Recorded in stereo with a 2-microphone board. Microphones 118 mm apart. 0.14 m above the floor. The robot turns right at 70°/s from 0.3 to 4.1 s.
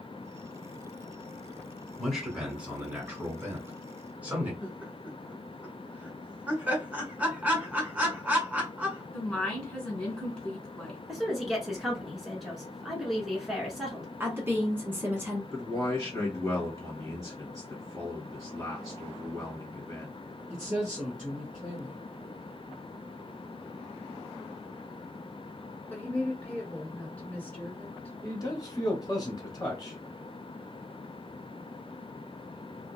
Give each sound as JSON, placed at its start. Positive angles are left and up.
{"t": 2.0, "sound": "a man speaking", "side_deg": 5, "distance_m": 1.6}
{"t": 4.6, "sound": "laughter", "side_deg": -10, "distance_m": 1.3}
{"t": 9.1, "sound": "a woman speaking", "side_deg": 10, "distance_m": 1.7}
{"t": 11.1, "sound": "a woman speaking", "side_deg": 0, "distance_m": 1.6}
{"t": 14.2, "sound": "a woman speaking", "side_deg": -20, "distance_m": 1.0}
{"t": 15.5, "sound": "a man speaking", "side_deg": 30, "distance_m": 1.8}
{"t": 20.5, "sound": "a man speaking", "side_deg": -15, "distance_m": 1.7}
{"t": 25.9, "sound": "a woman speaking", "side_deg": 15, "distance_m": 2.0}
{"t": 28.2, "sound": "a man speaking", "side_deg": 35, "distance_m": 1.2}